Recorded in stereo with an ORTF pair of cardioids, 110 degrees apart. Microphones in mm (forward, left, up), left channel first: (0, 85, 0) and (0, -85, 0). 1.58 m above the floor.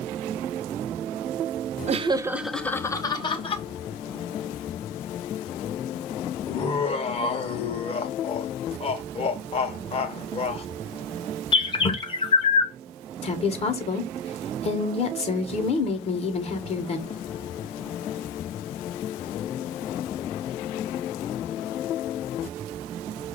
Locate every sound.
1.9 s laughter: 40° right, 0.7 m; by 3.6 s 35° left, 1.4 m
6.5 s laughter: 35° left, 1.1 m
11.5 s a bird: 30° left, 1.0 m
13.2 s a woman speaking: 40° left, 1.2 m